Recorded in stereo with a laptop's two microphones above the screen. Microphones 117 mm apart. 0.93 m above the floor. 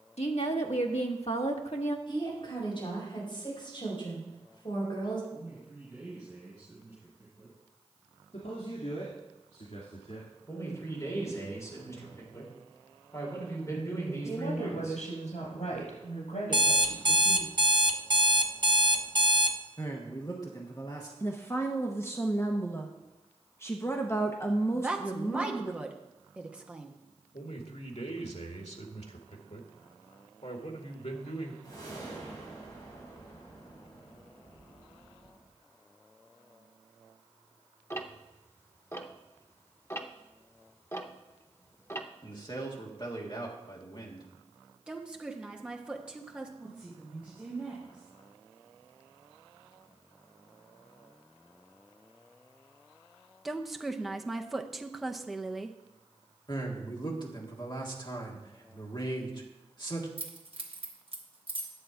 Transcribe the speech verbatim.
Do you know that we are being followed, Cornelia? He and Khadijah had six children, four girls. Only three days, eh? Said Mister Pickwick. Suppose you do it, suggested Tip. Only three days, eh? Said Mister Pickwick. Why, what have you been doing these he three months? He wondered whether she was not right, and regretted that she proceeded. Heard, we looked at them for the last... The final of the Somnambula. She brought about a most... That's mighty good, it exclaimed. Only three days, eh? Said Mister Pickwick. Why, what have you been doing? And the sails were bellied out by the wind. Don't scrutinize my foot too close. What's he going to do next? Don't scrutinize my foot too closely, Lily. Ern, we looked at them for the last time in a rage. Such...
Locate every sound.
0.2 s a woman speaking: 65° left (ahead or behind), 1.1 m
2.1 s a woman speaking: 45° left (ahead or behind), 4 m
5.3 s a man speaking: 30° right (ahead or behind), 5 m
8.3 s a man speaking: 65° left (ahead or behind), 2.5 m
10.5 s a man speaking: 25° left (ahead or behind), 3.5 m
14.2 s a woman speaking: 85° left, 5.5 m
16.5 s an alarm clock: 40° right (ahead or behind), 0.7 m
19.8 s a man speaking: 30° left (ahead or behind), 1.1 m
21.2 s a woman speaking: 20° left (ahead or behind), 0.7 m
24.7 s a woman speaking: 10° right (ahead or behind), 0.9 m
27.3 s a man speaking: 65° left (ahead or behind), 1.7 m
31.6 s a whoosh: 35° left (ahead or behind), 3.5 m
37.9 s ticking: 20° left (ahead or behind), 0.6 m
42.2 s a man speaking: 40° left (ahead or behind), 1.7 m
44.9 s a woman speaking: 10° right (ahead or behind), 0.9 m
46.6 s a woman speaking: 15° right (ahead or behind), 2.5 m
53.5 s a woman speaking: centre (ahead or behind), 0.6 m
56.5 s a man speaking: 40° left (ahead or behind), 1.6 m
60.2 s keys jangling: 50° right (ahead or behind), 1.3 m